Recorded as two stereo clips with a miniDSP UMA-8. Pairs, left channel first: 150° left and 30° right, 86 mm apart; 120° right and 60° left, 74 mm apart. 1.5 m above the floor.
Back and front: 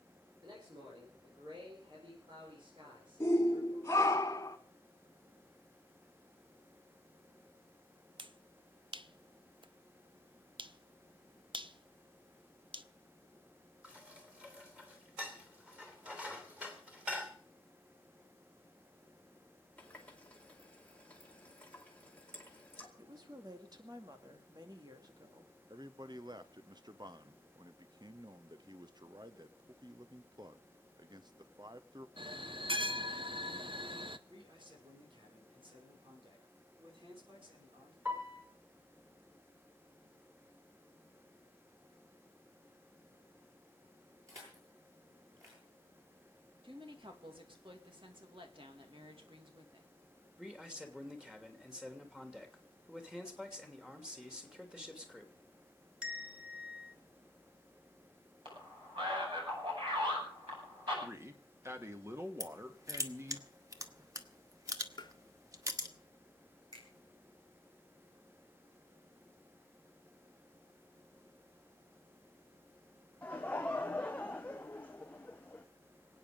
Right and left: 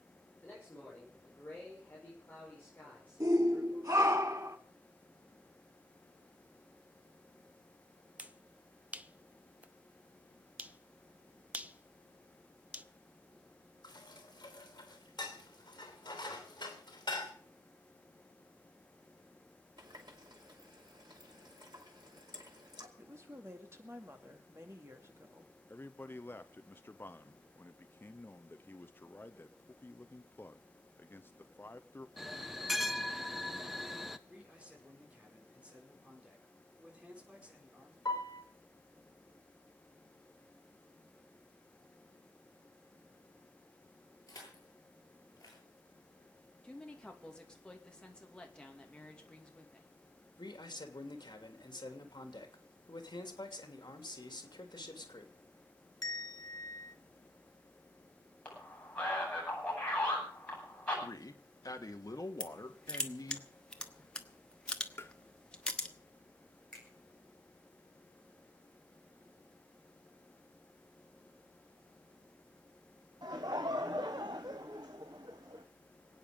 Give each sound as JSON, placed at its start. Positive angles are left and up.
{"t": 0.4, "sound": "a man speaking", "azimuth_deg": -55, "distance_m": 5.5}
{"t": 3.2, "sound": "a shout", "azimuth_deg": 95, "distance_m": 3.0}
{"t": 8.2, "sound": "a finger snap", "azimuth_deg": -10, "distance_m": 0.6}
{"t": 13.8, "sound": "dishes clattering", "azimuth_deg": -105, "distance_m": 3.0}
{"t": 19.8, "sound": "a running tap", "azimuth_deg": 75, "distance_m": 2.5}
{"t": 23.0, "sound": "a woman speaking", "azimuth_deg": 10, "distance_m": 2.0}
{"t": 25.7, "sound": "a man speaking", "azimuth_deg": -60, "distance_m": 0.7}
{"t": 32.2, "sound": "a bell", "azimuth_deg": -30, "distance_m": 0.6}
{"t": 34.3, "sound": "a man speaking", "azimuth_deg": -15, "distance_m": 5.0}
{"t": 38.0, "sound": "a piano", "azimuth_deg": -95, "distance_m": 5.5}
{"t": 44.3, "sound": "crushing", "azimuth_deg": -85, "distance_m": 10.0}
{"t": 46.6, "sound": "a woman speaking", "azimuth_deg": -45, "distance_m": 2.5}
{"t": 50.4, "sound": "a man speaking", "azimuth_deg": -110, "distance_m": 3.0}
{"t": 56.0, "sound": "a bell", "azimuth_deg": -105, "distance_m": 1.1}
{"t": 58.5, "sound": "a man speaking", "azimuth_deg": -50, "distance_m": 9.0}
{"t": 61.0, "sound": "a man speaking", "azimuth_deg": -90, "distance_m": 1.7}
{"t": 62.4, "sound": "crushing", "azimuth_deg": -50, "distance_m": 1.1}
{"t": 65.0, "sound": "tapping", "azimuth_deg": 180, "distance_m": 1.0}
{"t": 66.7, "sound": "a finger snap", "azimuth_deg": -45, "distance_m": 6.0}
{"t": 73.2, "sound": "laughter", "azimuth_deg": 80, "distance_m": 0.8}